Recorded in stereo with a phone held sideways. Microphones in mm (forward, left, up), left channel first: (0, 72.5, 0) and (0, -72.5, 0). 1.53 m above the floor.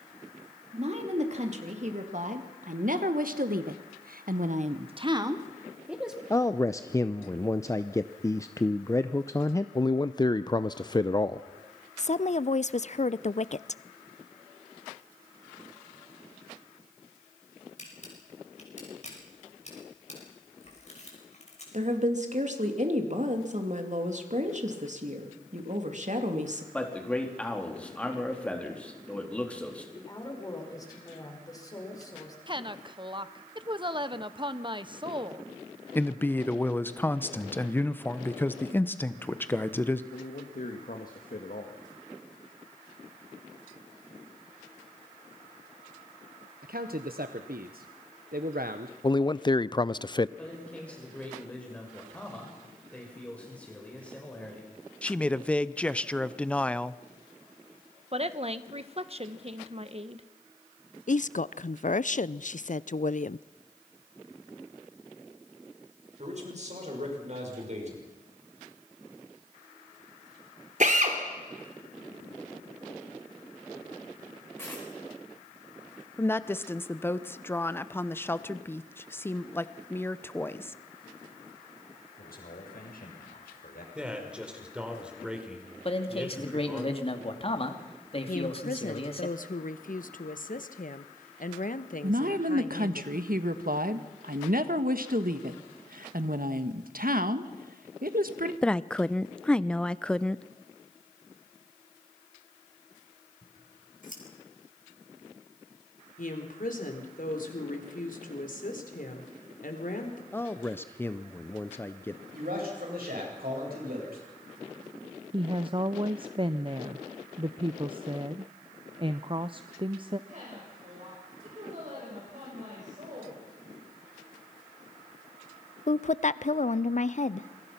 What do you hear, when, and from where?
0.7 s a woman speaking: 50° right (ahead or behind), 4 m; by 6.2 s centre (ahead or behind), 2 m
6.3 s a man speaking: 20° left (ahead or behind), 0.6 m
9.8 s a man speaking: 30° left (ahead or behind), 0.5 m
12.0 s a woman speaking: 50° left (ahead or behind), 0.5 m
17.8 s a camera shutter: 50° left (ahead or behind), 6.5 m
21.7 s a woman speaking: 55° right (ahead or behind), 2.5 m
26.7 s a man speaking: 10° left (ahead or behind), 4 m
29.9 s a woman speaking: 25° left (ahead or behind), 6 m
32.5 s a woman speaking: 35° right (ahead or behind), 1.0 m
36.0 s a man speaking: 15° left (ahead or behind), 1.1 m
40.1 s a man speaking: 70° left (ahead or behind), 2 m
46.6 s a man speaking: 90° right, 1.0 m
49.0 s a man speaking: 30° left (ahead or behind), 0.5 m
50.4 s a man speaking: 10° left (ahead or behind), 5.5 m
55.0 s a man speaking: 10° left (ahead or behind), 0.7 m
58.1 s a woman speaking: 45° right (ahead or behind), 1.1 m
61.1 s a woman speaking: 60° left (ahead or behind), 0.6 m
66.2 s a man speaking: 50° right (ahead or behind), 7 m
70.8 s a drill: 60° right (ahead or behind), 3.5 m
74.6 s a dropped coin: 15° left (ahead or behind), 9 m
76.2 s a woman speaking: 15° left (ahead or behind), 0.9 m
82.2 s a man speaking: 85° left, 6 m
84.0 s a man speaking: 5° right (ahead or behind), 4.5 m
85.8 s a man speaking: 40° left (ahead or behind), 2.5 m
88.3 s a woman speaking: 65° left (ahead or behind), 1.3 m
92.0 s a woman speaking: 75° right (ahead or behind), 1.5 m
98.6 s a woman speaking: 5° left (ahead or behind), 0.6 m
103.4 s scissors: 65° left (ahead or behind), 5 m
106.2 s a woman speaking: 65° left (ahead or behind), 4 m
110.3 s a man speaking: 15° left (ahead or behind), 0.7 m
112.3 s a man speaking: 85° right, 10 m
115.3 s a woman speaking: 35° right (ahead or behind), 0.6 m
120.3 s a woman speaking: 55° right (ahead or behind), 6 m
125.9 s a woman speaking: 55° left (ahead or behind), 0.7 m